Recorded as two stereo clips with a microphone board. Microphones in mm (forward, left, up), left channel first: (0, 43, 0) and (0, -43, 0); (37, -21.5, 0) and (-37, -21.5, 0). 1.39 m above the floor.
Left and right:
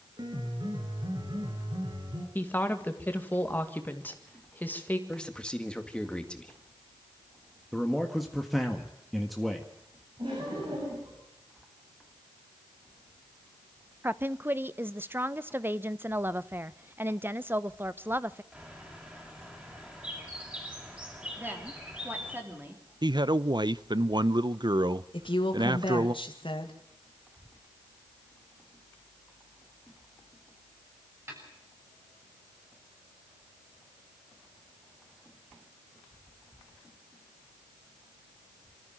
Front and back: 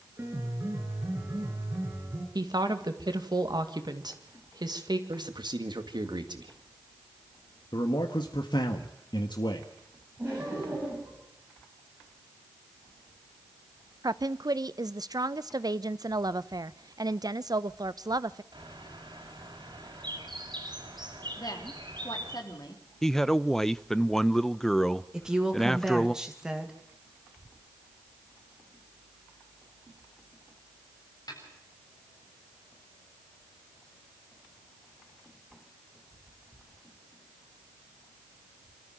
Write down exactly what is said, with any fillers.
He thought of the pitiful occupant. His fate... The proceedings were peer Greek to me. The remark was profound in its way. Propinquity is the strongest of agents in a love affair, and in Dennis Oglethorpe's love affair... Then, quite suddenly... He had a wife and one little girl. If you will and come after back, a she said.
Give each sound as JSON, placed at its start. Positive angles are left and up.
{"t": 0.2, "sound": "a piano", "azimuth_deg": -125, "distance_m": 4.0}
{"t": 2.4, "sound": "a woman speaking", "azimuth_deg": 160, "distance_m": 2.0}
{"t": 5.1, "sound": "a man speaking", "azimuth_deg": 170, "distance_m": 1.9}
{"t": 7.7, "sound": "a man speaking", "azimuth_deg": 0, "distance_m": 1.7}
{"t": 10.2, "sound": "laughter", "azimuth_deg": -115, "distance_m": 8.0}
{"t": 14.0, "sound": "a woman speaking", "azimuth_deg": -155, "distance_m": 0.7}
{"t": 18.5, "sound": "a bird", "azimuth_deg": -165, "distance_m": 6.0}
{"t": 21.4, "sound": "a woman speaking", "azimuth_deg": -20, "distance_m": 3.5}
{"t": 23.0, "sound": "a man speaking", "azimuth_deg": -80, "distance_m": 0.6}
{"t": 25.1, "sound": "a woman speaking", "azimuth_deg": 100, "distance_m": 2.0}
{"t": 31.3, "sound": "a snare drum", "azimuth_deg": -30, "distance_m": 7.5}